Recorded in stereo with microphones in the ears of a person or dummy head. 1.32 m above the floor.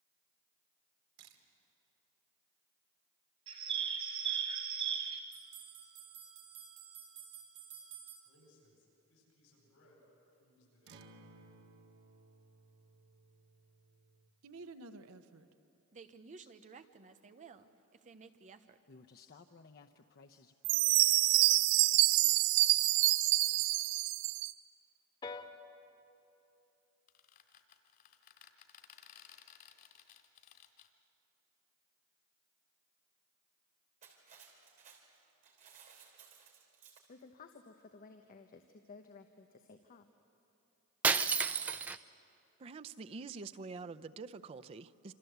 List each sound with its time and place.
1.2 s a camera shutter: 80° right, 3 m
3.5 s a bird: 25° right (ahead or behind), 1.6 m
5.3 s a bell: 35° right (ahead or behind), 4.5 m
8.2 s a man speaking: 75° left (ahead or behind), 9 m
10.9 s a guitar: 55° right (ahead or behind), 1.8 m
14.4 s a woman speaking: 85° right, 1.3 m
15.9 s a woman speaking: 35° right (ahead or behind), 1.1 m
18.9 s a man speaking: 55° left (ahead or behind), 0.8 m
20.6 s a chime: 65° right (ahead or behind), 1.0 m
25.2 s a piano: 25° left (ahead or behind), 1.3 m
27.1 s a squeak: 55° left (ahead or behind), 2 m
34.0 s cutlery clinking: 45° right (ahead or behind), 3.5 m
37.1 s a woman speaking: 45° left (ahead or behind), 1.0 m
41.0 s breaking glass: 10° right (ahead or behind), 0.5 m
42.6 s a woman speaking: 35° right (ahead or behind), 0.7 m